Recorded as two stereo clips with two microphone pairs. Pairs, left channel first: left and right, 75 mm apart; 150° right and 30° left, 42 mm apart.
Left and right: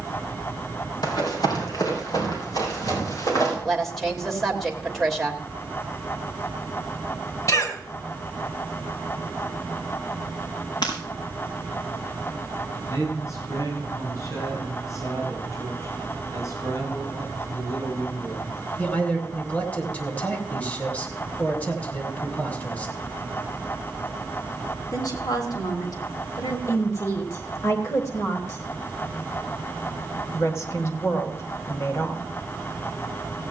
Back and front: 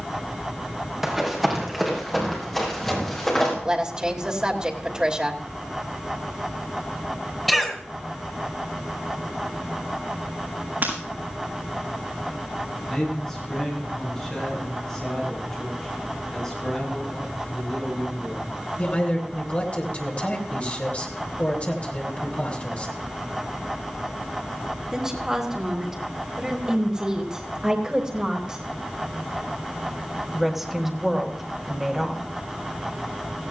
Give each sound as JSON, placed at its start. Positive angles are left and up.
{"t": 1.0, "sound": "running footsteps", "azimuth_deg": 115, "distance_m": 4.0}
{"t": 3.6, "sound": "a woman speaking", "azimuth_deg": 5, "distance_m": 1.2}
{"t": 7.5, "sound": "a cough", "azimuth_deg": 120, "distance_m": 3.0}
{"t": 10.8, "sound": "breaking glass", "azimuth_deg": 70, "distance_m": 6.0}
{"t": 12.9, "sound": "a man speaking", "azimuth_deg": 135, "distance_m": 9.0}
{"t": 18.8, "sound": "a man speaking", "azimuth_deg": 155, "distance_m": 3.0}
{"t": 24.9, "sound": "a woman speaking", "azimuth_deg": 105, "distance_m": 3.0}
{"t": 26.7, "sound": "a woman speaking", "azimuth_deg": 90, "distance_m": 1.4}
{"t": 30.3, "sound": "a woman speaking", "azimuth_deg": 110, "distance_m": 1.7}